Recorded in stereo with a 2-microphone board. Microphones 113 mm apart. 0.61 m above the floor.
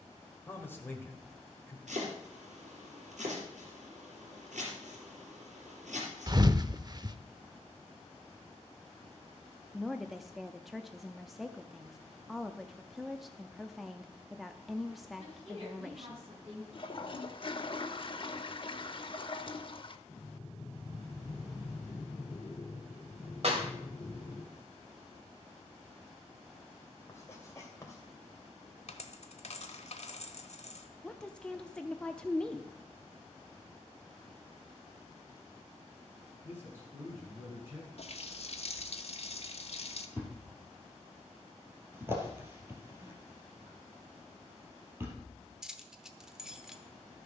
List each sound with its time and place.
0.5 s a man speaking: 15° left (ahead or behind), 2 m
1.9 s chopping: 90° right, 4 m
6.3 s a thud: 35° right (ahead or behind), 0.5 m
9.7 s a woman speaking: centre (ahead or behind), 0.6 m
15.2 s a woman speaking: 50° right (ahead or behind), 6.5 m
16.7 s a toilet flushing: 45° left (ahead or behind), 0.7 m
20.1 s breathing: 45° left (ahead or behind), 1.2 m
23.4 s a clap: 60° right (ahead or behind), 2 m
27.1 s writing: 25° left (ahead or behind), 2.5 m
28.9 s a dropped coin: 65° left (ahead or behind), 1.1 m
31.0 s a woman speaking: 5° left (ahead or behind), 0.6 m
36.4 s a man speaking: 20° right (ahead or behind), 7.5 m
38.0 s a running tap: 60° left (ahead or behind), 1.0 m
40.2 s a thud: 20° right (ahead or behind), 3 m
45.6 s keys jangling: 5° right (ahead or behind), 0.9 m